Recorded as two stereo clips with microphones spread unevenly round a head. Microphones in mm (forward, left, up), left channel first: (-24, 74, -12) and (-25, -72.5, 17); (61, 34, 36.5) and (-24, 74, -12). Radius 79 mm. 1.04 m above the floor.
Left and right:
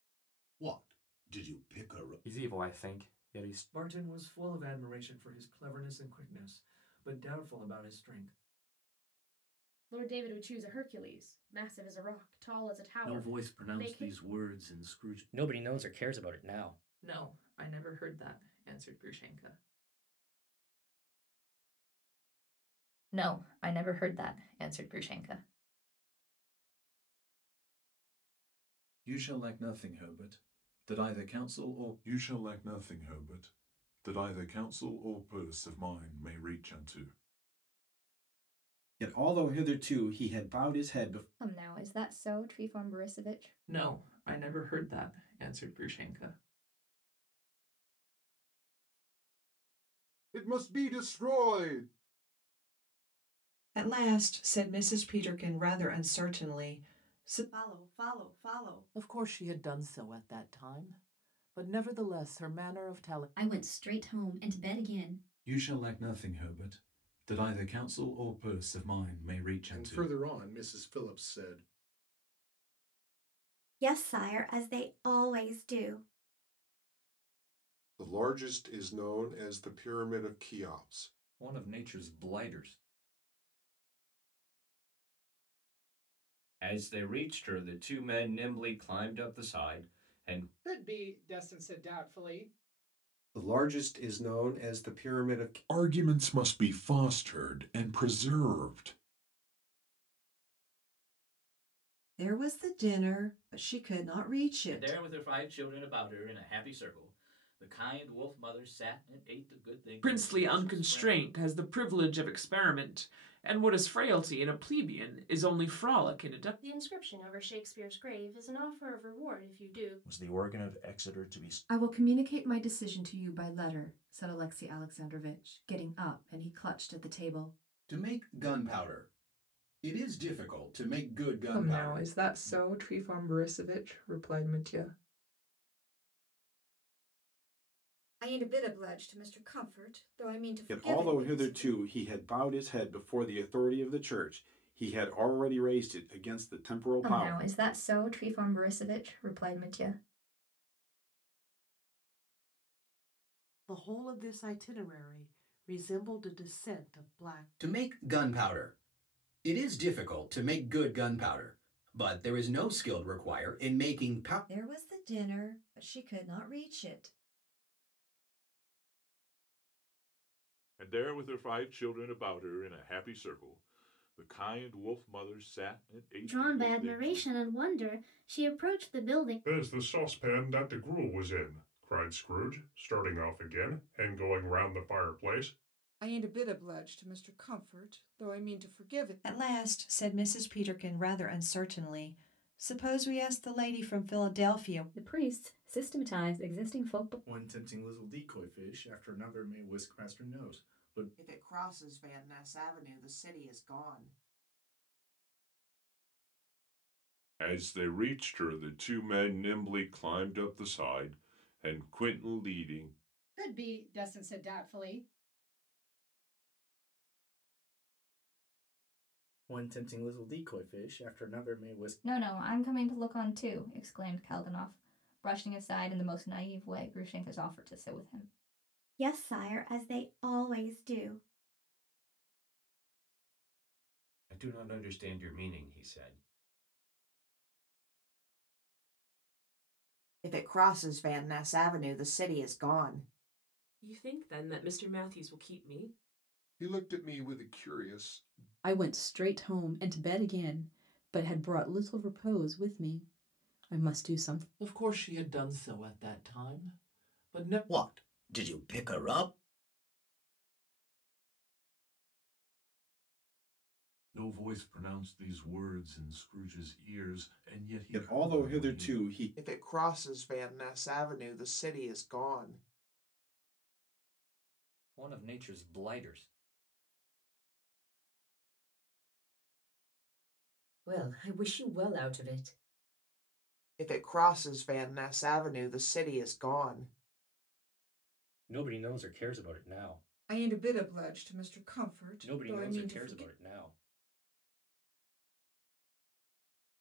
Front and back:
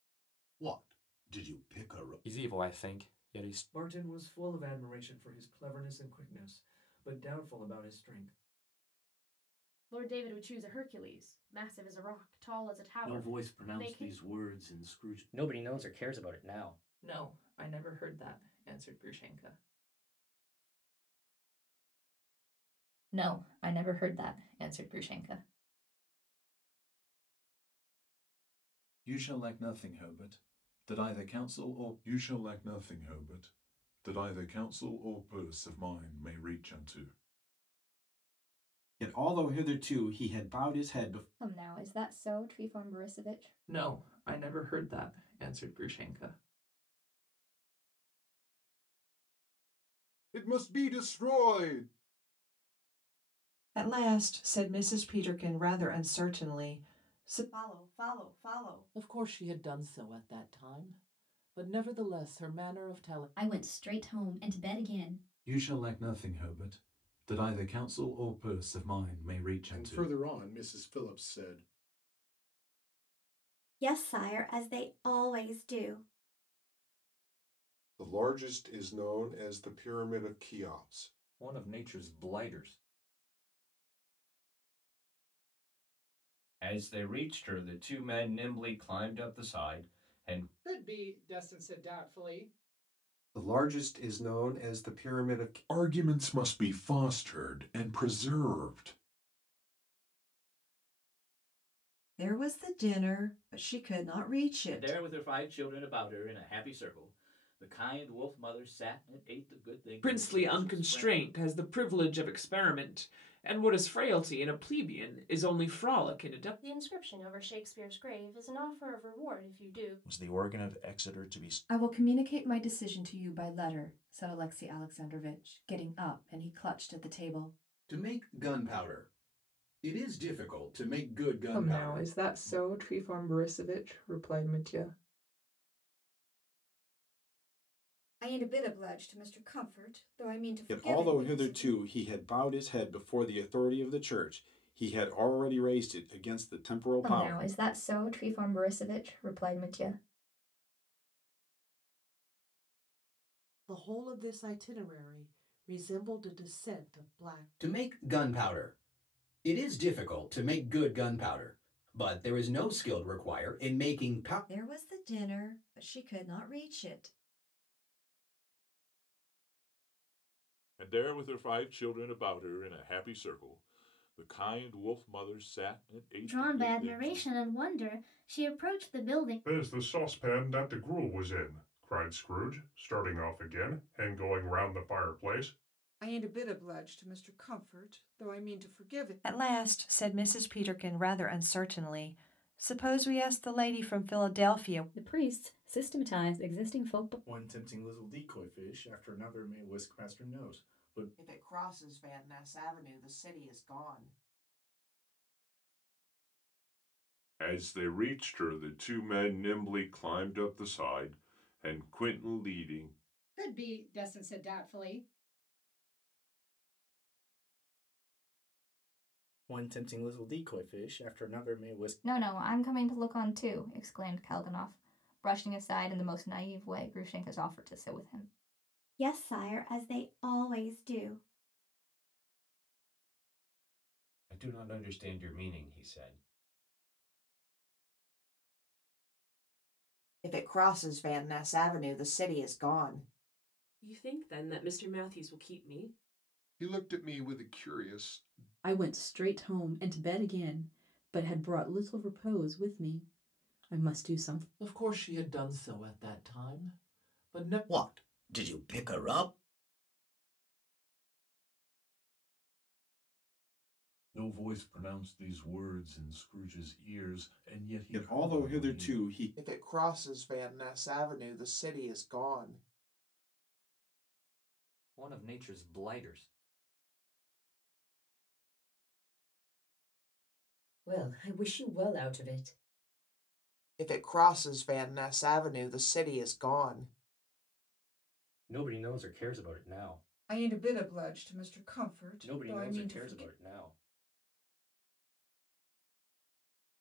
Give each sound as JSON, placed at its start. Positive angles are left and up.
{"t": 0.6, "sound": "a man speaking", "azimuth_deg": -135, "distance_m": 1.7}
{"t": 2.2, "sound": "a man speaking", "azimuth_deg": 20, "distance_m": 0.7}
{"t": 3.7, "sound": "a man speaking", "azimuth_deg": -90, "distance_m": 1.4}
{"t": 9.9, "sound": "a woman speaking", "azimuth_deg": -120, "distance_m": 1.9}
{"t": 13.1, "sound": "a man speaking", "azimuth_deg": -80, "distance_m": 0.7}
{"t": 15.3, "sound": "a man speaking", "azimuth_deg": -130, "distance_m": 0.5}
{"t": 17.0, "sound": "a woman speaking", "azimuth_deg": -80, "distance_m": 1.3}
{"t": 23.1, "sound": "a woman speaking", "azimuth_deg": 180, "distance_m": 1.2}
{"t": 29.1, "sound": "a man speaking", "azimuth_deg": -55, "distance_m": 1.1}
{"t": 32.0, "sound": "a man speaking", "azimuth_deg": -170, "distance_m": 1.0}
{"t": 39.0, "sound": "a man speaking", "azimuth_deg": -120, "distance_m": 1.9}
{"t": 41.4, "sound": "a woman speaking", "azimuth_deg": -155, "distance_m": 0.7}
{"t": 43.7, "sound": "a woman speaking", "azimuth_deg": -130, "distance_m": 1.7}
{"t": 50.3, "sound": "a man speaking", "azimuth_deg": -20, "distance_m": 0.5}
{"t": 53.8, "sound": "a woman speaking", "azimuth_deg": -130, "distance_m": 1.4}
{"t": 57.5, "sound": "a woman speaking", "azimuth_deg": -100, "distance_m": 1.6}
{"t": 59.0, "sound": "a woman speaking", "azimuth_deg": -165, "distance_m": 0.6}
{"t": 63.4, "sound": "a woman speaking", "azimuth_deg": -125, "distance_m": 1.8}
{"t": 65.5, "sound": "a man speaking", "azimuth_deg": -130, "distance_m": 1.8}
{"t": 69.7, "sound": "a man speaking", "azimuth_deg": -60, "distance_m": 1.0}
{"t": 73.8, "sound": "a woman speaking", "azimuth_deg": -85, "distance_m": 0.9}
{"t": 78.0, "sound": "a man speaking", "azimuth_deg": -155, "distance_m": 1.1}
{"t": 81.4, "sound": "a man speaking", "azimuth_deg": -110, "distance_m": 1.0}
{"t": 86.6, "sound": "a man speaking", "azimuth_deg": -125, "distance_m": 1.8}
{"t": 90.7, "sound": "a woman speaking", "azimuth_deg": -165, "distance_m": 1.1}
{"t": 93.3, "sound": "a man speaking", "azimuth_deg": -130, "distance_m": 1.6}
{"t": 95.7, "sound": "a man speaking", "azimuth_deg": -145, "distance_m": 0.5}
{"t": 102.2, "sound": "a woman speaking", "azimuth_deg": -65, "distance_m": 1.5}
{"t": 104.7, "sound": "a man speaking", "azimuth_deg": -65, "distance_m": 1.3}
{"t": 110.0, "sound": "a woman speaking", "azimuth_deg": -65, "distance_m": 0.7}
{"t": 116.6, "sound": "a woman speaking", "azimuth_deg": -115, "distance_m": 1.8}
{"t": 120.0, "sound": "a man speaking", "azimuth_deg": 30, "distance_m": 0.8}
{"t": 121.7, "sound": "a woman speaking", "azimuth_deg": -60, "distance_m": 1.6}
{"t": 127.9, "sound": "a man speaking", "azimuth_deg": -140, "distance_m": 1.1}
{"t": 131.5, "sound": "a woman speaking", "azimuth_deg": -110, "distance_m": 1.4}
{"t": 138.2, "sound": "a woman speaking", "azimuth_deg": -70, "distance_m": 1.3}
{"t": 140.7, "sound": "a man speaking", "azimuth_deg": 0, "distance_m": 0.7}
{"t": 147.0, "sound": "a woman speaking", "azimuth_deg": -90, "distance_m": 1.4}
{"t": 153.7, "sound": "a woman speaking", "azimuth_deg": 165, "distance_m": 1.2}
{"t": 157.6, "sound": "a man speaking", "azimuth_deg": -110, "distance_m": 1.6}
{"t": 164.5, "sound": "a woman speaking", "azimuth_deg": -45, "distance_m": 1.0}
{"t": 170.8, "sound": "a man speaking", "azimuth_deg": 20, "distance_m": 0.6}
{"t": 176.2, "sound": "a woman speaking", "azimuth_deg": -70, "distance_m": 1.6}
{"t": 179.4, "sound": "a man speaking", "azimuth_deg": -125, "distance_m": 1.7}
{"t": 186.0, "sound": "a woman speaking", "azimuth_deg": -155, "distance_m": 0.6}
{"t": 189.2, "sound": "a woman speaking", "azimuth_deg": 65, "distance_m": 0.6}
{"t": 194.9, "sound": "a woman speaking", "azimuth_deg": 0, "distance_m": 0.5}
{"t": 197.3, "sound": "a man speaking", "azimuth_deg": -100, "distance_m": 1.5}
{"t": 201.2, "sound": "a woman speaking", "azimuth_deg": -125, "distance_m": 1.8}
{"t": 207.4, "sound": "a man speaking", "azimuth_deg": -135, "distance_m": 0.8}
{"t": 213.4, "sound": "a woman speaking", "azimuth_deg": -50, "distance_m": 1.2}
{"t": 219.5, "sound": "a man speaking", "azimuth_deg": 25, "distance_m": 0.6}
{"t": 222.0, "sound": "a woman speaking", "azimuth_deg": 45, "distance_m": 1.0}
{"t": 229.0, "sound": "a woman speaking", "azimuth_deg": -70, "distance_m": 0.6}
{"t": 234.3, "sound": "a man speaking", "azimuth_deg": -125, "distance_m": 1.7}
{"t": 240.2, "sound": "a woman speaking", "azimuth_deg": -55, "distance_m": 0.6}
{"t": 243.8, "sound": "a woman speaking", "azimuth_deg": -55, "distance_m": 1.5}
{"t": 246.6, "sound": "a man speaking", "azimuth_deg": 100, "distance_m": 0.9}
{"t": 248.6, "sound": "a woman speaking", "azimuth_deg": -165, "distance_m": 0.6}
{"t": 254.6, "sound": "a woman speaking", "azimuth_deg": -130, "distance_m": 1.4}
{"t": 257.7, "sound": "a man speaking", "azimuth_deg": 155, "distance_m": 0.9}
{"t": 264.1, "sound": "a man speaking", "azimuth_deg": -85, "distance_m": 1.3}
{"t": 267.9, "sound": "a man speaking", "azimuth_deg": -50, "distance_m": 1.0}
{"t": 269.4, "sound": "a woman speaking", "azimuth_deg": 170, "distance_m": 0.8}
{"t": 275.0, "sound": "a man speaking", "azimuth_deg": -140, "distance_m": 1.1}
{"t": 280.9, "sound": "a woman speaking", "azimuth_deg": -75, "distance_m": 1.3}
{"t": 283.8, "sound": "a woman speaking", "azimuth_deg": 35, "distance_m": 0.8}
{"t": 288.5, "sound": "a man speaking", "azimuth_deg": -135, "distance_m": 1.6}
{"t": 290.3, "sound": "a woman speaking", "azimuth_deg": -125, "distance_m": 1.8}
{"t": 292.2, "sound": "a man speaking", "azimuth_deg": -135, "distance_m": 1.0}